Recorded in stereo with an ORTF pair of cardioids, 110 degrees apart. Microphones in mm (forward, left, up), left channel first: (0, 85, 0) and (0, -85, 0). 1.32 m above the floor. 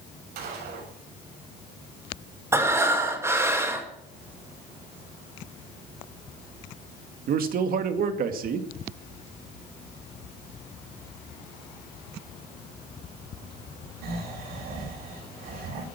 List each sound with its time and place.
0.3 s a gunshot: 70° right, 7 m
2.5 s breathing: 15° right, 4.5 m
7.3 s a man speaking: 60° right, 2.5 m
14.0 s snoring: 70° right, 9.5 m